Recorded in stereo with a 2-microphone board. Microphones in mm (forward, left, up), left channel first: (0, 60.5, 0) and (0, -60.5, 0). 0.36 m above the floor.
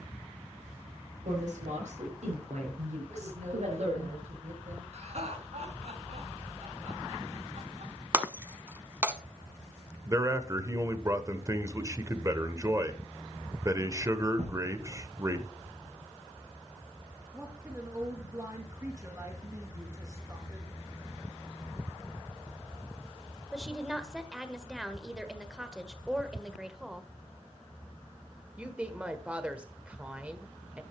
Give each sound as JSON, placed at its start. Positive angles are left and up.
{"t": 1.2, "sound": "a woman speaking", "side_deg": -80, "distance_m": 8.0}
{"t": 3.1, "sound": "a woman speaking", "side_deg": -80, "distance_m": 8.5}
{"t": 4.9, "sound": "laughter", "side_deg": -65, "distance_m": 4.5}
{"t": 8.1, "sound": "breaking glass", "side_deg": -15, "distance_m": 1.0}
{"t": 10.1, "sound": "a man speaking", "side_deg": -25, "distance_m": 1.1}
{"t": 14.4, "sound": "an explosion", "side_deg": -75, "distance_m": 7.0}
{"t": 17.3, "sound": "a woman speaking", "side_deg": -25, "distance_m": 5.0}
{"t": 23.5, "sound": "a woman speaking", "side_deg": -5, "distance_m": 1.4}
{"t": 28.6, "sound": "a woman speaking", "side_deg": -10, "distance_m": 1.2}